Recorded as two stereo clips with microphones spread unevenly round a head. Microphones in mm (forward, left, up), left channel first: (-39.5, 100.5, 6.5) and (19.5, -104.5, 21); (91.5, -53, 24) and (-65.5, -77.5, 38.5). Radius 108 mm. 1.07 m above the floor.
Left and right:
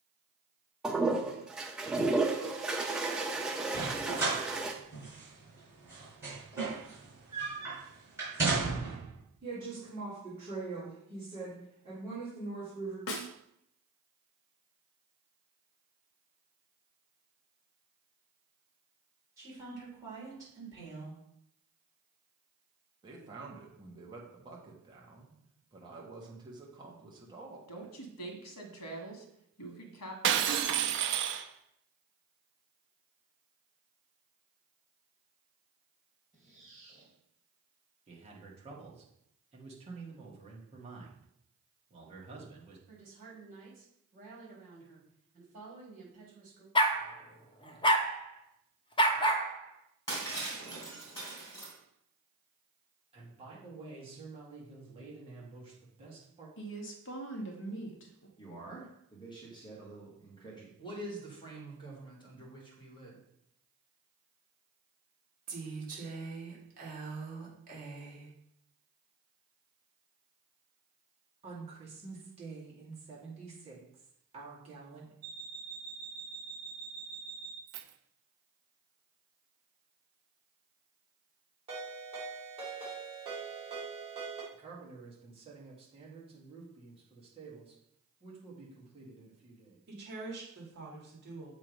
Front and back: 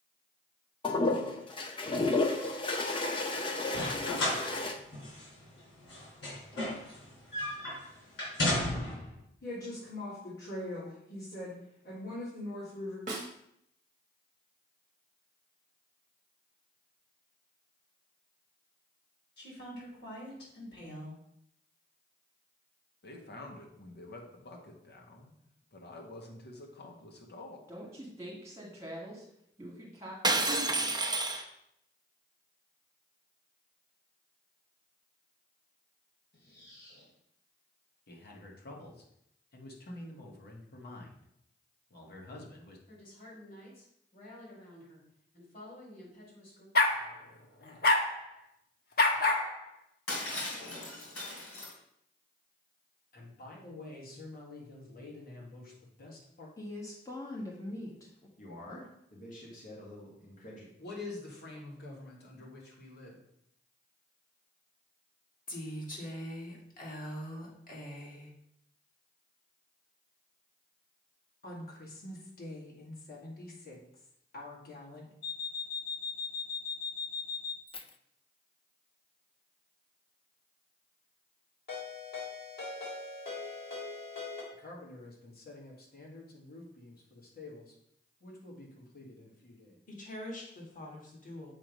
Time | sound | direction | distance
0.8 | a toilet flushing | straight ahead | 0.5 m
3.7 | a dog barking | 5° left | 4 m
9.4 | a woman speaking | 5° right | 2 m
13.1 | a snare drum | 135° left | 0.8 m
19.4 | a woman speaking | 5° left | 3.5 m
23.0 | a man speaking | straight ahead | 1.4 m
27.7 | a woman speaking | 110° left | 1.4 m
30.2 | breaking glass | 105° right | 0.6 m
36.3 | a squeak | 15° left | 3.5 m
38.1 | a man speaking | 10° right | 1.5 m
42.9 | a woman speaking | 20° right | 3.5 m
46.8 | a dog barking | 40° left | 0.7 m
50.1 | breaking glass | 30° left | 2.5 m
53.1 | a man speaking | 10° right | 2 m
56.6 | a woman speaking | 80° left | 1.2 m
58.4 | a man speaking | 40° left | 1.5 m
60.8 | a man speaking | 35° left | 1.8 m
65.5 | a woman speaking | 20° right | 2 m
71.4 | a woman speaking | 10° right | 2 m
75.2 | an alarm clock | 55° right | 1.5 m
77.7 | keys jangling | 50° right | 0.5 m
81.7 | a ringtone | 5° right | 3.5 m
84.5 | a man speaking | 10° right | 1.9 m
89.9 | a woman speaking | 30° right | 1.9 m